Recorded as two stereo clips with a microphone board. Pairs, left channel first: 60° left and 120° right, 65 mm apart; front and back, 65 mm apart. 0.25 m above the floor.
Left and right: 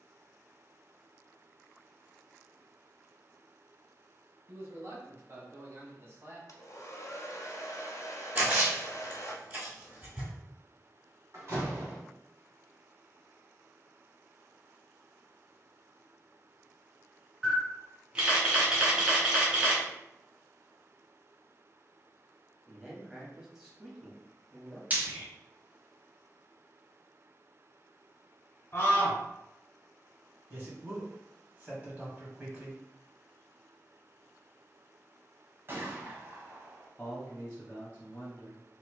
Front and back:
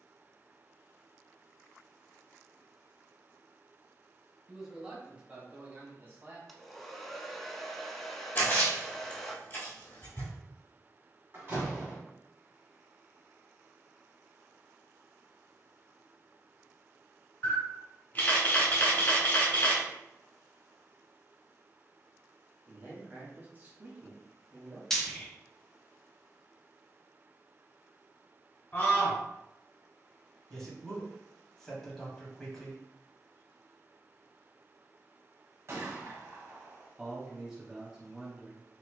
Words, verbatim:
He was reluctant about going onto the slab. He then practiced squeaking in the open. Ah! Yes, it would, said the doctor quickly. All gazed about and wondered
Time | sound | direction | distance
4.5 | a man speaking | 100° right | 1.8 m
6.5 | a hair dryer | 85° left | 0.7 m
8.3 | a splash | 55° right | 1.5 m
11.3 | a door slam | 145° right | 1.7 m
17.4 | a camera shutter | 55° right | 2.0 m
22.7 | a man speaking | 160° left | 1.4 m
24.9 | frying | 80° right | 1.0 m
28.7 | a scream | 30° left | 1.9 m
30.5 | a man speaking | 80° right | 1.8 m
35.7 | a gunshot | 160° right | 1.1 m
37.0 | a man speaking | 105° left | 1.0 m